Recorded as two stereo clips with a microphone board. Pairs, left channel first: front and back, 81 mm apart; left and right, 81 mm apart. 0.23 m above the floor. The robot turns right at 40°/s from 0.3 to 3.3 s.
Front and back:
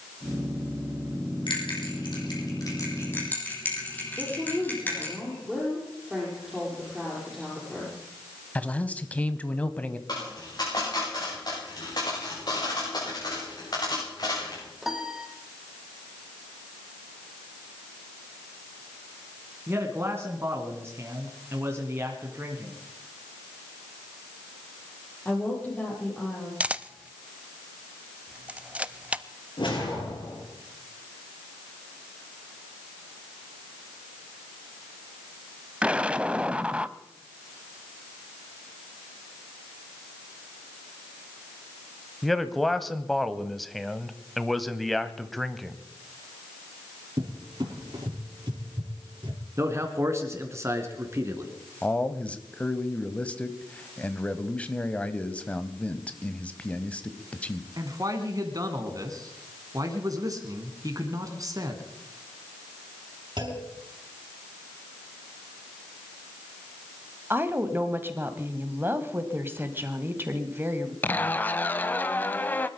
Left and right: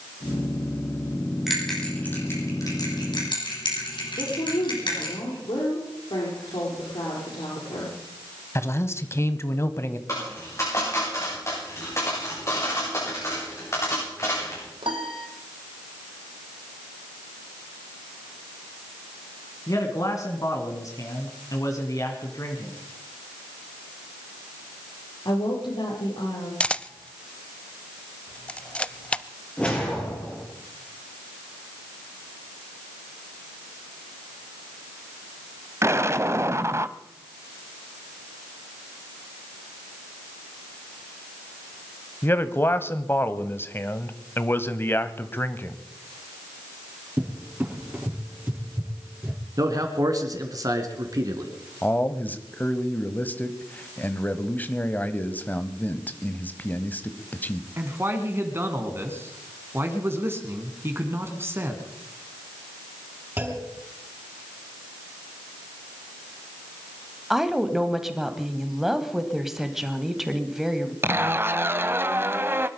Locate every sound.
1.5 s a bell: 5° right, 5.5 m; by 5.2 s 70° left, 5.5 m
4.2 s a woman speaking: 90° left, 8.5 m
8.6 s a man speaking: 60° left, 1.2 m
10.1 s a dropped coin: 35° left, 10 m
14.8 s a piano: 95° right, 3 m
19.7 s a man speaking: 125° left, 2 m
25.2 s a woman speaking: 75° left, 8 m
26.6 s a camera shutter: 140° left, 0.5 m
29.6 s a whoosh: 15° left, 6 m
35.8 s an explosion: 115° right, 0.7 m
42.2 s a man speaking: 90° left, 1.1 m
47.2 s a cupboard door: 160° right, 4 m
49.6 s a man speaking: 130° right, 3 m
51.8 s a man speaking: 55° left, 1.3 m
57.8 s a man speaking: 145° right, 3 m
63.4 s a clunk: 155° right, 5.5 m
67.3 s a woman speaking: 170° right, 1.6 m
71.0 s a zipper: 50° right, 0.7 m